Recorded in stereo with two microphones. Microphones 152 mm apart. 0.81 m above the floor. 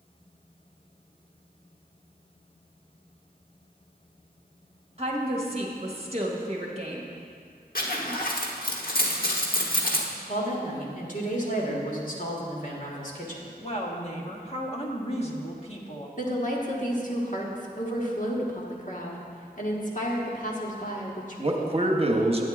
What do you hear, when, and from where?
5.0 s a woman speaking: 40° right (ahead or behind), 1.3 m
7.8 s a zipper: 65° left (ahead or behind), 1.2 m
10.2 s a woman speaking: 55° left (ahead or behind), 1.7 m
13.6 s a woman speaking: 40° left (ahead or behind), 1.2 m
16.2 s a woman speaking: 50° left (ahead or behind), 1.4 m
21.4 s a man speaking: 40° right (ahead or behind), 0.9 m